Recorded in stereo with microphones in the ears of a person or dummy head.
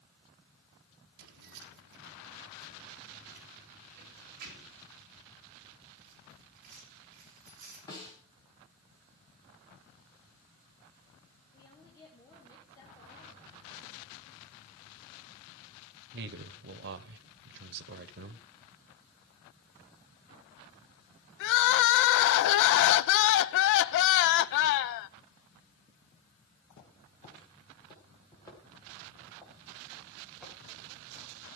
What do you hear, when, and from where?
1.2 s keys jangling: 60° right (ahead or behind), 1.0 m; by 7.8 s 45° right (ahead or behind), 4.5 m
7.9 s a snare drum: 20° left (ahead or behind), 4.5 m
11.5 s a woman speaking: 20° left (ahead or behind), 3 m
16.1 s a man speaking: 60° right (ahead or behind), 0.9 m
21.4 s crying: 65° left (ahead or behind), 0.6 m
26.7 s footsteps: 50° left (ahead or behind), 3 m; by 30.6 s centre (ahead or behind), 6.5 m